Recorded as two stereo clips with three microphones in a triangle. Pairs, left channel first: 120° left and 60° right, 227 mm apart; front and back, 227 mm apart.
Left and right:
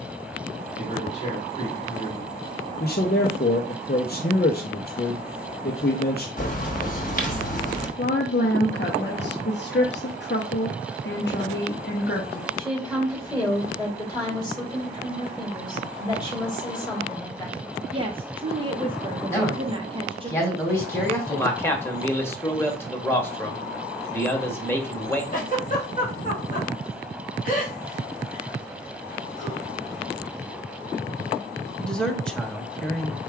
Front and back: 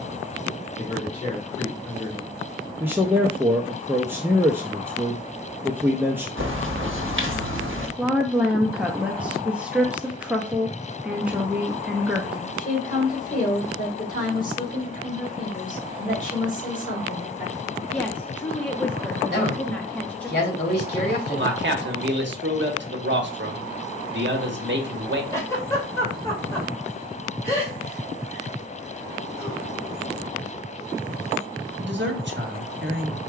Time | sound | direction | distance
0.8 | a man speaking | 65° left | 2.5 m
2.8 | a man speaking | 100° left | 0.5 m
6.4 | a bird | 170° left | 1.1 m
8.0 | a woman speaking | 95° left | 0.6 m
12.6 | a woman speaking | 50° left | 3 m
17.9 | a woman speaking | 75° right | 0.6 m
19.3 | a man speaking | 45° left | 2.5 m
21.4 | a man speaking | 160° right | 1.2 m
25.3 | a giggle | 75° left | 1.8 m
31.8 | a man speaking | 155° right | 1.0 m